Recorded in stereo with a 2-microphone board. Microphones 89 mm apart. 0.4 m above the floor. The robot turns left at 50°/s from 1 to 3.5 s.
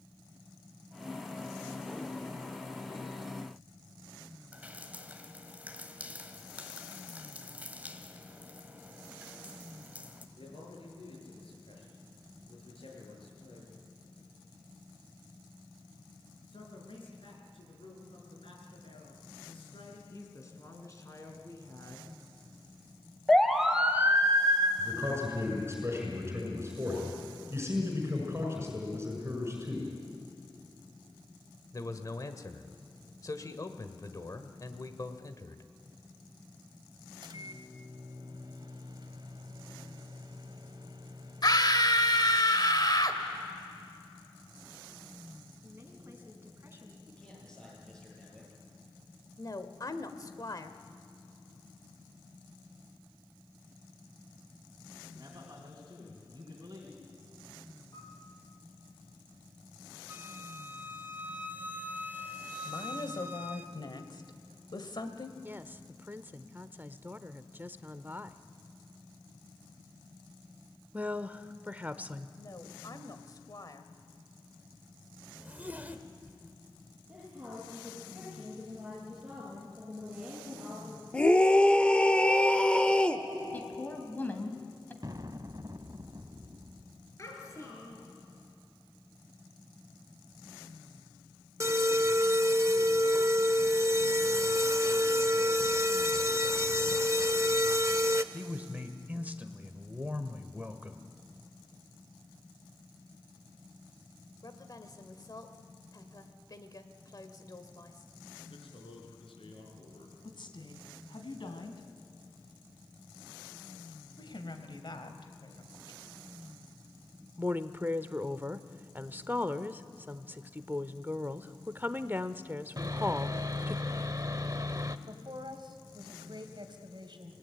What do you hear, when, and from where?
4.5 s dripping: 15° right (ahead or behind), 1.5 m
10.4 s a man speaking: 80° left, 7.5 m
16.5 s a man speaking: 75° left (ahead or behind), 5 m
20.1 s a woman speaking: 35° left (ahead or behind), 4 m
23.3 s a siren: 5° left (ahead or behind), 2.5 m; by 24.7 s 50° right (ahead or behind), 1.9 m
24.8 s a man speaking: 30° right (ahead or behind), 6 m
31.7 s a man speaking: 40° left (ahead or behind), 1.5 m
37.2 s a microwave: 50° right (ahead or behind), 2 m
41.4 s a scream: 50° left (ahead or behind), 1.8 m
45.6 s a woman speaking: 20° right (ahead or behind), 4.5 m
47.1 s a man speaking: 5° left (ahead or behind), 9.5 m
49.4 s a woman speaking: 40° left (ahead or behind), 1.5 m
55.0 s a man speaking: 35° right (ahead or behind), 4 m
57.9 s a piano: 50° left (ahead or behind), 4.5 m
60.1 s a flute: 20° right (ahead or behind), 1.3 m
62.6 s a woman speaking: 55° left (ahead or behind), 1.8 m
65.4 s a woman speaking: 25° right (ahead or behind), 0.8 m
70.9 s a woman speaking: 20° right (ahead or behind), 0.9 m
72.4 s a woman speaking: 45° left (ahead or behind), 1.8 m
75.4 s a zipper: 20° right (ahead or behind), 1.4 m
77.1 s a woman speaking: 10° right (ahead or behind), 9 m
81.1 s a scream: 10° left (ahead or behind), 0.9 m
83.5 s a woman speaking: 20° left (ahead or behind), 3 m
85.0 s an explosion: 45° right (ahead or behind), 1.0 m
87.2 s a child speaking: 35° left (ahead or behind), 6 m
91.6 s an alarm: 35° right (ahead or behind), 0.7 m
98.3 s a man speaking: 20° right (ahead or behind), 1.3 m
104.4 s a woman speaking: 45° left (ahead or behind), 1.8 m
108.5 s a man speaking: 75° left (ahead or behind), 5.5 m
110.2 s a woman speaking: 60° left (ahead or behind), 2.5 m
114.2 s a woman speaking: 60° left (ahead or behind), 2.5 m
117.4 s a woman speaking: 25° right (ahead or behind), 0.8 m
122.8 s sawing: 40° right (ahead or behind), 0.8 m
125.1 s a woman speaking: 60° right (ahead or behind), 2.5 m